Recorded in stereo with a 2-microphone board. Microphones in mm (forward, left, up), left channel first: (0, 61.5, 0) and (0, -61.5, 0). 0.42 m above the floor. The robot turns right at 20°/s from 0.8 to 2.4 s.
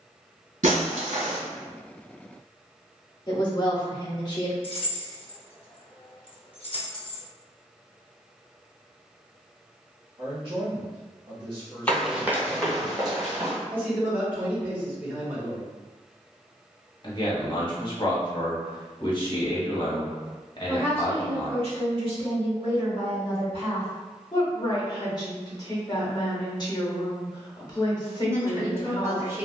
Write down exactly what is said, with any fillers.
It was well for him that she had... Our enjoyment of this first I see them about twenty paces behind my lord. Again, lunch was brought for her, which she ate alone. And perhaps we can approach her understanding later by another path. What right had you to take that man into your room, a place sacred in your house?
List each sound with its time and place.
0.6 s breaking glass: 80° right, 0.9 m; by 1.4 s 65° right (ahead or behind), 0.9 m
3.3 s a woman speaking: 35° left (ahead or behind), 0.9 m
4.6 s keys jangling: 45° left (ahead or behind), 0.7 m
10.2 s a man speaking: 40° right (ahead or behind), 1.1 m
11.9 s running footsteps: 10° left (ahead or behind), 0.6 m; by 13.6 s 35° right (ahead or behind), 1.9 m
13.7 s a man speaking: 15° right (ahead or behind), 1.6 m
17.0 s a man speaking: 40° left (ahead or behind), 1.0 m
20.7 s a woman speaking: 50° right (ahead or behind), 1.9 m
24.3 s a woman speaking: 30° left (ahead or behind), 0.9 m
28.2 s a woman speaking: 20° right (ahead or behind), 0.9 m